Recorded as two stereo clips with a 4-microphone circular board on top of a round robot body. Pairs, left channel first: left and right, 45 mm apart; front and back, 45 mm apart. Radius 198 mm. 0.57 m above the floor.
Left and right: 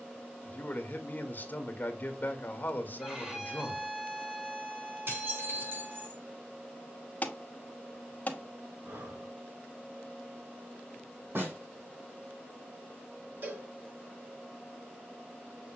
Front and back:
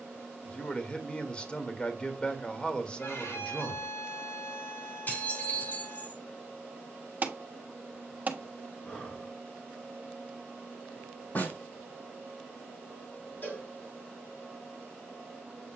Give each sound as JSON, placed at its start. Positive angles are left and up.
{"t": 0.5, "sound": "a man speaking", "azimuth_deg": 60, "distance_m": 2.0}
{"t": 3.0, "sound": "a violin", "azimuth_deg": -15, "distance_m": 5.0}
{"t": 5.1, "sound": "dishes clattering", "azimuth_deg": -55, "distance_m": 5.5}
{"t": 7.2, "sound": "an alarm", "azimuth_deg": 135, "distance_m": 1.5}
{"t": 8.8, "sound": "breathing", "azimuth_deg": -75, "distance_m": 2.5}
{"t": 11.3, "sound": "a snare drum", "azimuth_deg": -55, "distance_m": 5.5}
{"t": 13.4, "sound": "a cowbell", "azimuth_deg": -50, "distance_m": 6.0}